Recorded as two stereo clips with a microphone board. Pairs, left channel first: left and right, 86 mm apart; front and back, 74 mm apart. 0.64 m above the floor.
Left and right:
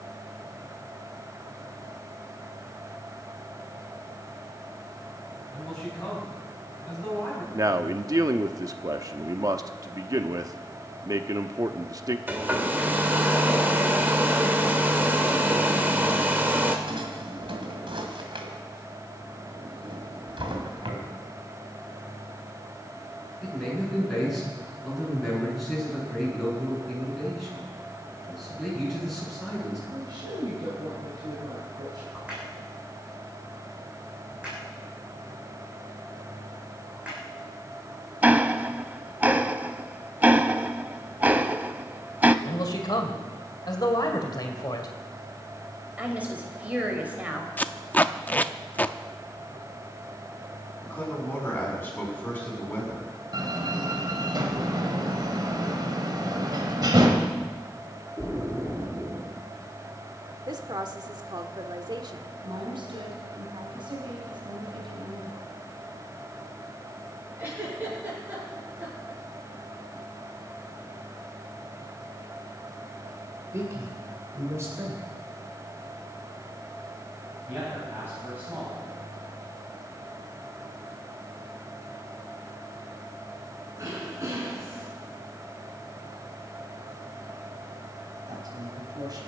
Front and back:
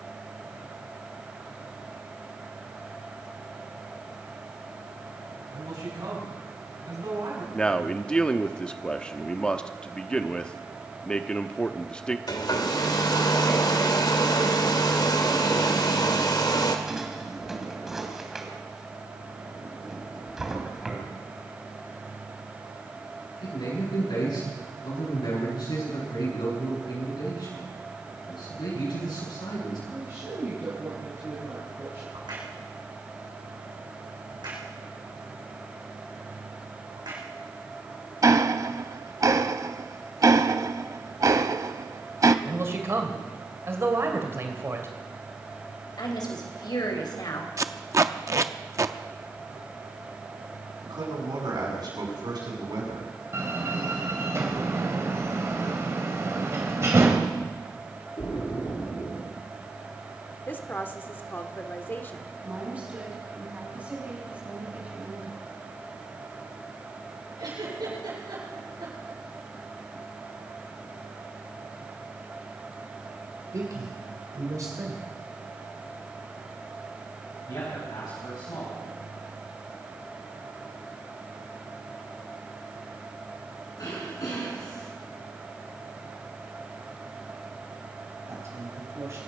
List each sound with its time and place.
5.5 s a man speaking: 170° left, 5 m
7.5 s a man speaking: 75° right, 0.9 m
12.3 s a hair dryer: 20° right, 1.5 m
16.9 s a drawer: 95° right, 2.5 m
23.4 s a man speaking: straight ahead, 8.5 m
29.9 s a woman speaking: 130° right, 4 m
32.1 s a crack: 165° right, 6.5 m
38.2 s ticking: 155° right, 0.7 m
42.5 s a man speaking: 125° left, 2.5 m
46.0 s a woman speaking: 20° right, 3.5 m
47.6 s tape being pulled: 155° left, 0.6 m
50.8 s a man speaking: 160° left, 6.5 m
53.3 s a door slam: 125° right, 2 m
58.2 s a splash: 10° left, 9 m
60.5 s a woman speaking: 60° right, 1.3 m
62.4 s a woman speaking: 110° right, 4.5 m
67.4 s a giggle: 155° right, 7.5 m
73.5 s a man speaking: 145° right, 2.5 m
77.5 s a man speaking: 25° right, 4.5 m
83.8 s throat clearing: 35° right, 5 m
88.3 s a man speaking: 130° right, 5 m